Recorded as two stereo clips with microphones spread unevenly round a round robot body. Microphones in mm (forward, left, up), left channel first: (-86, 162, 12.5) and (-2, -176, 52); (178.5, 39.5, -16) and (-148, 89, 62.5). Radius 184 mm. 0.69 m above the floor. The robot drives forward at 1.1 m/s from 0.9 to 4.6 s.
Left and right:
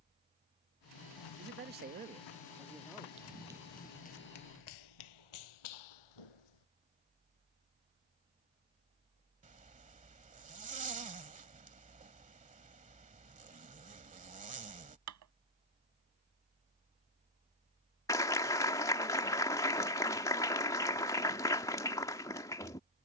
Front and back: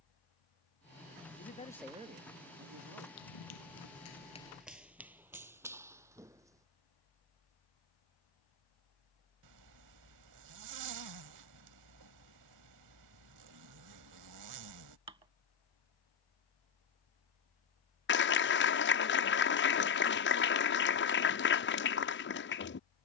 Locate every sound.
1.4 s a man speaking: 20° right; by 3.1 s 170° right
3.2 s running footsteps: 10° right; by 6.7 s 95° left
9.4 s a zipper: 145° right
15.1 s dishes clattering: 115° right
18.1 s a clap: 30° left